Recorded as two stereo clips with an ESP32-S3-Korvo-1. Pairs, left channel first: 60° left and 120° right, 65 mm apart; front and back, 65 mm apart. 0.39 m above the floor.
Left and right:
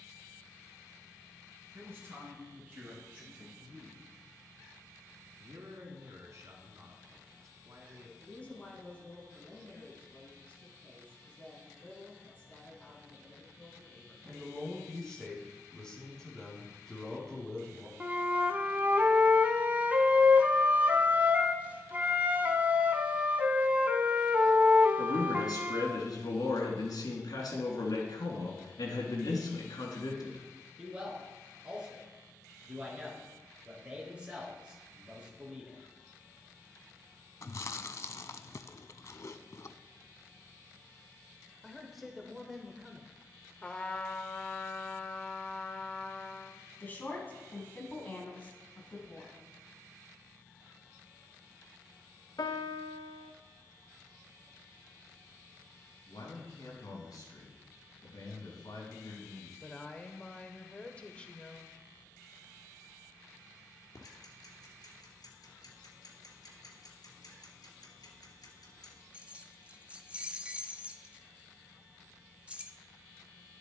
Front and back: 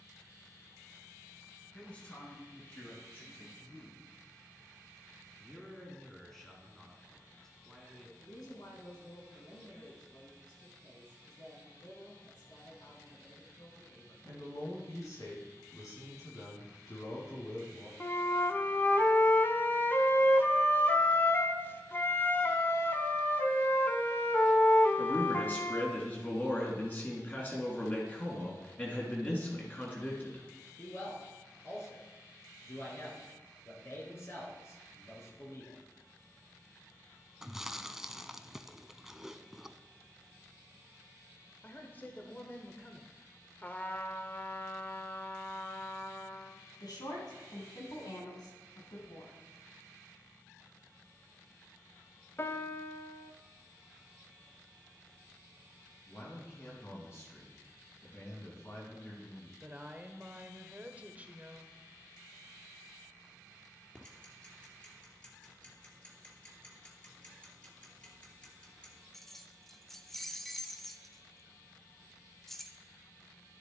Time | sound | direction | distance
1.7 | a man speaking | 70° right | 6.5 m
5.4 | a man speaking | 85° right | 3.5 m
8.2 | a woman speaking | 10° right | 4.5 m
14.2 | a man speaking | 25° right | 4 m
18.0 | a flute | 55° right | 1.0 m
25.0 | a man speaking | 60° left | 3.5 m
30.8 | a man speaking | 50° right | 4.5 m
37.4 | chewing | 95° left | 0.5 m
41.6 | a man speaking | 30° right | 1.2 m
43.6 | a trumpet | 10° left | 0.9 m
46.8 | a woman speaking | straight ahead | 3.5 m
52.4 | a piano | 50° left | 0.7 m
56.1 | a man speaking | 50° left | 4 m
59.6 | a woman speaking | 125° left | 1.2 m
64.0 | ticking | 70° left | 3 m
69.1 | keys jangling | 80° right | 0.7 m